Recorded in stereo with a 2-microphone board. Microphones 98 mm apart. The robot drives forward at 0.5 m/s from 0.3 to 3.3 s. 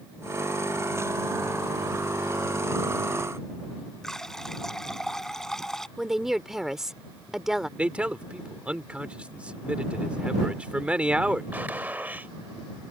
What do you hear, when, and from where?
4.0 s a running tap: 5° left (ahead or behind)
6.0 s a woman speaking: 5° right (ahead or behind)
7.8 s a man speaking: 10° right (ahead or behind)
11.5 s a gunshot: 20° right (ahead or behind)